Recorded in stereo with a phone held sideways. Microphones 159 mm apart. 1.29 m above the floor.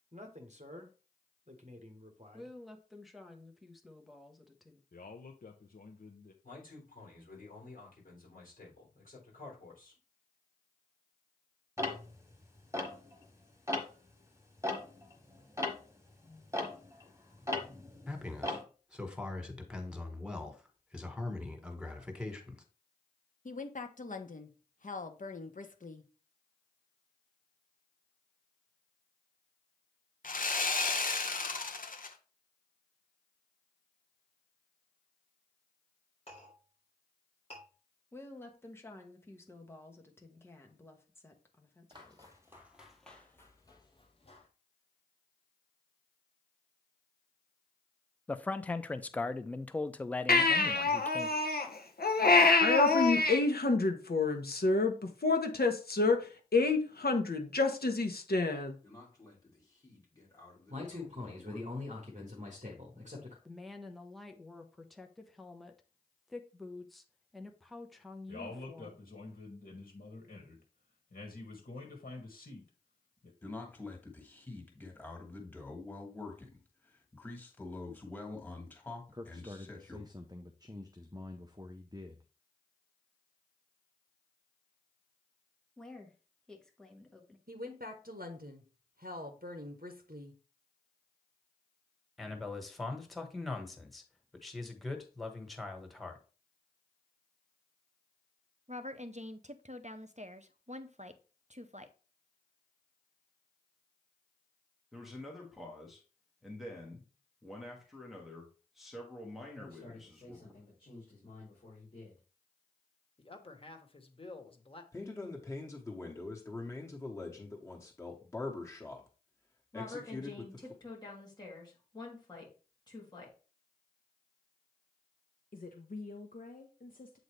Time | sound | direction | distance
0.1 | a man speaking | 50° right (ahead or behind) | 1.1 m
2.3 | a woman speaking | centre (ahead or behind) | 1.1 m
4.9 | a man speaking | 70° left (ahead or behind) | 0.6 m
6.4 | a man speaking | 65° left (ahead or behind) | 4 m
11.8 | ticking | 20° right (ahead or behind) | 1.2 m
18.1 | a man speaking | 5° right (ahead or behind) | 1.3 m
23.4 | a woman speaking | 55° left (ahead or behind) | 0.9 m
30.2 | sawing | 60° left (ahead or behind) | 0.8 m
36.3 | a clink | 40° left (ahead or behind) | 3 m
38.1 | a woman speaking | 15° left (ahead or behind) | 1.2 m
41.9 | footsteps | 30° right (ahead or behind) | 1.5 m
48.3 | a man speaking | 10° left (ahead or behind) | 0.5 m
50.3 | a baby crying | 80° left | 0.8 m
52.6 | a woman speaking | 85° left | 1.1 m
58.8 | a man speaking | 25° left (ahead or behind) | 3 m
60.7 | a man speaking | 50° right (ahead or behind) | 1.3 m
63.5 | a woman speaking | centre (ahead or behind) | 0.8 m
68.3 | a man speaking | 80° left | 1.7 m
73.4 | a man speaking | 10° left (ahead or behind) | 1.3 m
79.1 | a man speaking | 25° right (ahead or behind) | 0.5 m
85.8 | a woman speaking | 5° left (ahead or behind) | 1.4 m
87.5 | a woman speaking | 70° right (ahead or behind) | 0.9 m
92.2 | a man speaking | centre (ahead or behind) | 1.3 m
98.7 | a woman speaking | 50° right (ahead or behind) | 0.6 m
104.9 | a man speaking | centre (ahead or behind) | 1.5 m
109.5 | a man speaking | 40° left (ahead or behind) | 4 m
113.2 | a man speaking | 35° left (ahead or behind) | 1.1 m
114.9 | a man speaking | 15° left (ahead or behind) | 1.0 m
119.7 | a woman speaking | 25° left (ahead or behind) | 3 m
125.5 | a woman speaking | 60° left (ahead or behind) | 0.7 m